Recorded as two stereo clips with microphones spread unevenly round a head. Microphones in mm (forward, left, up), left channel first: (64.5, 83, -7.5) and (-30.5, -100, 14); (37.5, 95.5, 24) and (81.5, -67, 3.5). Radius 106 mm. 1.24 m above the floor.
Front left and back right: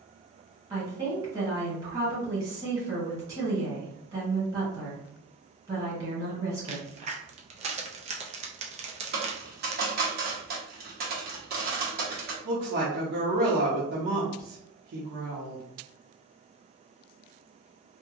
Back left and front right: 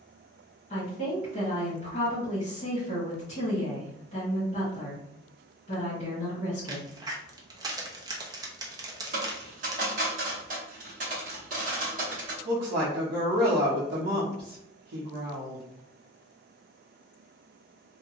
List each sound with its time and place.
0.7 s a woman speaking: 165° left, 1.6 m
6.7 s a crack: 85° right, 0.6 m
9.1 s a dropped coin: 120° right, 0.9 m
12.4 s a woman speaking: 80° right, 0.8 m